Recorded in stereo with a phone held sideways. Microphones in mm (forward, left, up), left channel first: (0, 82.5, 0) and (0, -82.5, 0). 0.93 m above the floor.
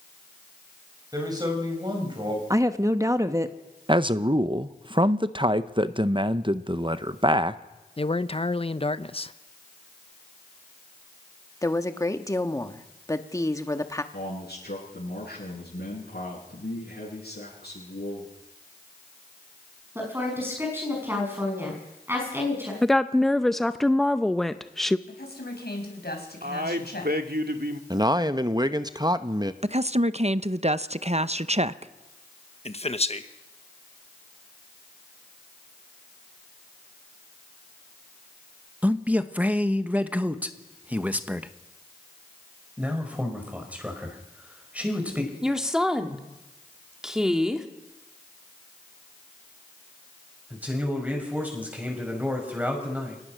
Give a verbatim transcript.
There is only one drop. I have no doubt of it. As a rule, from the type that demanded the letter back, they were entirely in darkness. There was a great deal more, but these were the paths. Arnold struck the marshal and his men piled three heavy sacks of wool. But for a description of California, ask any truck. I got nervous after Marvel went. She. A customer came to the desk to cash I a check. I beg you to be. And I am in Wiggins Cotton Mill. A customer came to the desk to cash a check. Infinity. Don't be afraid, Redcoat, he whispered. Now a former thought struck her. She would speak. Your son, Keith. Continual reinforcements came to the north throughout the night.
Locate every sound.
1.1 s a man speaking: 20° right (ahead or behind), 6.5 m; by 2.4 s 30° right (ahead or behind), 6.5 m
2.5 s a woman speaking: 20° right (ahead or behind), 0.8 m
3.9 s a man speaking: 30° right (ahead or behind), 0.7 m
8.0 s a man speaking: 35° left (ahead or behind), 0.7 m
11.6 s a woman speaking: 20° left (ahead or behind), 1.3 m
14.1 s a man speaking: 80° left, 10 m
19.9 s a woman speaking: 15° right (ahead or behind), 7 m
22.8 s a woman speaking: centre (ahead or behind), 0.5 m
25.1 s a woman speaking: 80° left, 5.5 m
26.4 s a man speaking: 70° right (ahead or behind), 1.8 m
27.9 s a man speaking: 25° right (ahead or behind), 0.7 m
29.6 s a woman speaking: 40° right (ahead or behind), 0.6 m
32.6 s a man speaking: 40° left (ahead or behind), 1.1 m
38.8 s a man speaking: 10° right (ahead or behind), 1.1 m
42.8 s a man speaking: 10° right (ahead or behind), 4.5 m
45.4 s a woman speaking: 5° right (ahead or behind), 1.7 m
50.5 s a man speaking: 10° right (ahead or behind), 6.5 m